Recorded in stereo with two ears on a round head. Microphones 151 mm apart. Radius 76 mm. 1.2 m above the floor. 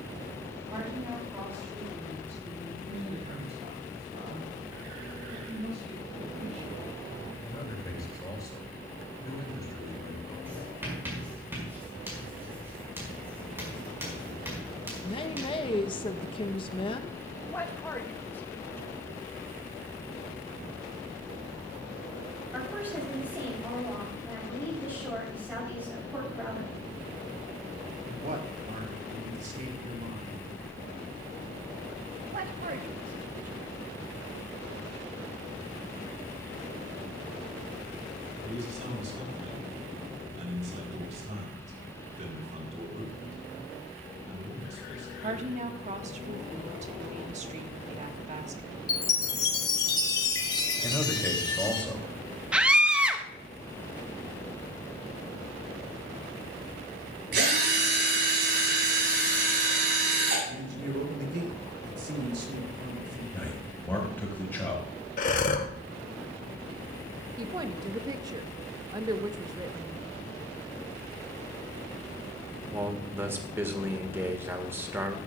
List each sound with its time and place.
0.7 s a woman speaking: 15° right (ahead or behind), 3.5 m
2.9 s a man speaking: 40° right (ahead or behind), 7 m
7.4 s a man speaking: 20° left (ahead or behind), 6 m
10.4 s writing: 15° right (ahead or behind), 5 m
15.0 s a woman speaking: 30° left (ahead or behind), 0.8 m
17.5 s a man speaking: 10° left (ahead or behind), 1.7 m
22.5 s a woman speaking: 10° right (ahead or behind), 3.5 m
28.1 s a man speaking: 45° right (ahead or behind), 2.5 m
32.3 s a man speaking: 45° right (ahead or behind), 0.8 m
38.4 s a man speaking: 40° right (ahead or behind), 4 m
45.2 s a woman speaking: 40° right (ahead or behind), 1.5 m
48.9 s a chime: 20° left (ahead or behind), 1.3 m
50.8 s a man speaking: 10° left (ahead or behind), 2.5 m
52.5 s a scream: 5° right (ahead or behind), 1.2 m
57.3 s a drill: 60° right (ahead or behind), 6 m
60.5 s a man speaking: 70° right (ahead or behind), 3.5 m
63.3 s a man speaking: 10° left (ahead or behind), 5 m
65.2 s breathing: 50° left (ahead or behind), 1.2 m
67.4 s a woman speaking: 25° right (ahead or behind), 1.0 m
72.7 s a man speaking: 15° right (ahead or behind), 1.5 m